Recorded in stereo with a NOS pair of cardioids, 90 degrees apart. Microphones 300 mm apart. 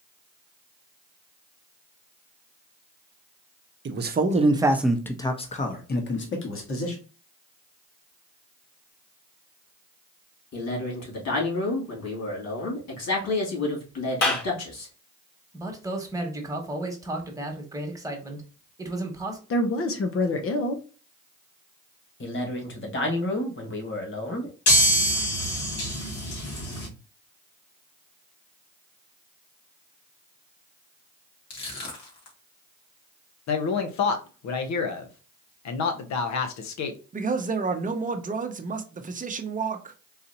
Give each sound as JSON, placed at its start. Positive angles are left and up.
{"t": 3.9, "sound": "a man speaking", "azimuth_deg": -40, "distance_m": 0.9}
{"t": 10.5, "sound": "a man speaking", "azimuth_deg": 60, "distance_m": 2.5}
{"t": 14.2, "sound": "a clap", "azimuth_deg": 65, "distance_m": 2.0}
{"t": 15.5, "sound": "a man speaking", "azimuth_deg": -10, "distance_m": 1.4}
{"t": 19.5, "sound": "a woman speaking", "azimuth_deg": 45, "distance_m": 0.8}
{"t": 22.2, "sound": "a man speaking", "azimuth_deg": 40, "distance_m": 1.7}
{"t": 24.7, "sound": "a chime", "azimuth_deg": 65, "distance_m": 2.5}
{"t": 31.5, "sound": "crushing", "azimuth_deg": 70, "distance_m": 2.0}
{"t": 33.5, "sound": "a man speaking", "azimuth_deg": 65, "distance_m": 1.0}
{"t": 37.1, "sound": "a man speaking", "azimuth_deg": -30, "distance_m": 0.7}